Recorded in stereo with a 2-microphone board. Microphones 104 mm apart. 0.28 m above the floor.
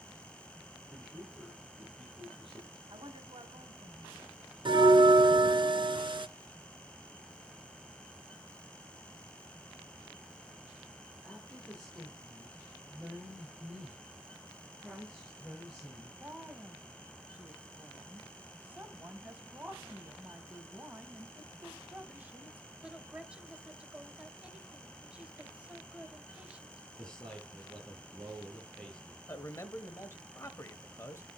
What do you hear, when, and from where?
0.9 s a man speaking: centre (ahead or behind), 6 m
2.9 s a woman speaking: 50° right (ahead or behind), 2.5 m
4.7 s a bell: 50° right (ahead or behind), 0.6 m
11.2 s a woman speaking: centre (ahead or behind), 5 m
16.2 s a woman speaking: 15° right (ahead or behind), 2 m
22.8 s a woman speaking: 10° right (ahead or behind), 1.3 m
27.0 s a man speaking: 5° left (ahead or behind), 6.5 m
29.3 s a man speaking: 30° left (ahead or behind), 1.2 m